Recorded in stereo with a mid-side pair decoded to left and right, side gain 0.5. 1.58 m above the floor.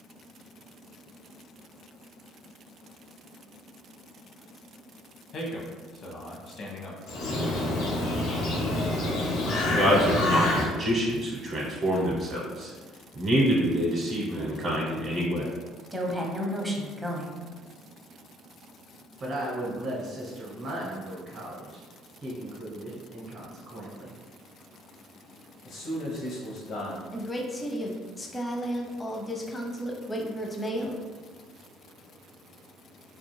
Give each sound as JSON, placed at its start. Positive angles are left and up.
{"t": 5.3, "sound": "a man speaking", "azimuth_deg": 55, "distance_m": 0.7}
{"t": 7.1, "sound": "a bird", "azimuth_deg": 70, "distance_m": 0.7}
{"t": 9.7, "sound": "a man speaking", "azimuth_deg": -30, "distance_m": 0.7}
{"t": 15.9, "sound": "a woman speaking", "azimuth_deg": -10, "distance_m": 0.6}
{"t": 19.2, "sound": "a woman speaking", "azimuth_deg": -35, "distance_m": 0.8}
{"t": 25.6, "sound": "a man speaking", "azimuth_deg": 60, "distance_m": 0.7}
{"t": 27.1, "sound": "a woman speaking", "azimuth_deg": 20, "distance_m": 0.5}